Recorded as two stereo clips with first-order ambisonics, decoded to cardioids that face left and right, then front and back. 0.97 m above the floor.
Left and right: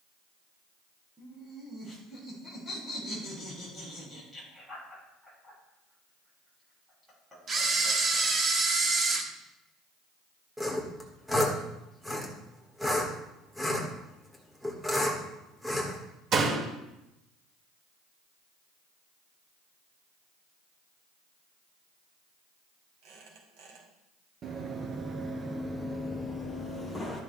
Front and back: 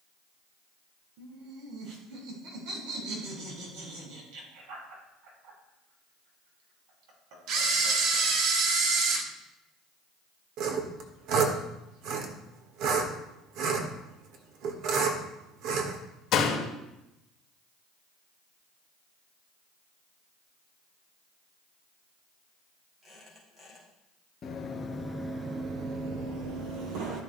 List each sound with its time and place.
1.2 s laughter: straight behind, 6 m
7.5 s a camera shutter: 150° right, 1.3 m
10.6 s sawing: straight behind, 1.3 m
16.3 s a door slam: 45° right, 2 m
23.0 s a squeak: 110° right, 4 m
24.4 s running footsteps: 45° right, 1.2 m; by 27.2 s 170° left, 2 m